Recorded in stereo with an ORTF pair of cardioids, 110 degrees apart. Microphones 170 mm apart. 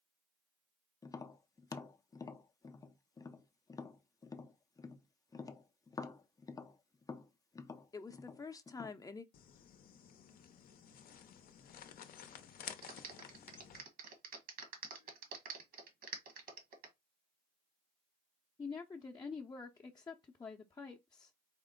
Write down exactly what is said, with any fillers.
It was the first time any... He never did any work except to play the pipes.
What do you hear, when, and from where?
1.0 s tapping: 20° left, 0.5 m
7.9 s a woman speaking: 20° left, 0.7 m
9.3 s crumpling: 60° left, 0.6 m
12.8 s a clap: 65° right, 1.5 m
18.6 s a woman speaking: 25° left, 0.6 m